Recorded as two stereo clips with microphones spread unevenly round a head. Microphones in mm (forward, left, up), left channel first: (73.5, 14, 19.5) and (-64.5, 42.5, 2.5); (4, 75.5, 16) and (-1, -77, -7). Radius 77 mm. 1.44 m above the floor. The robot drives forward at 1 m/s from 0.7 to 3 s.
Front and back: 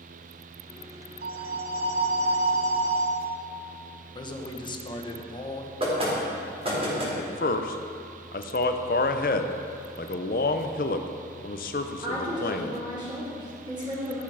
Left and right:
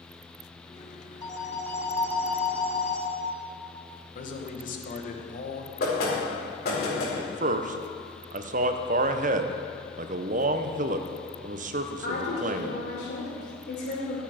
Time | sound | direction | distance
1.2 | a phone ringing | 150° left | 1.2 m
4.2 | a man speaking | 50° left | 1.4 m
5.8 | knocking | 120° left | 4.5 m
7.2 | a man speaking | 50° right | 0.7 m
12.0 | a woman speaking | 110° left | 4.5 m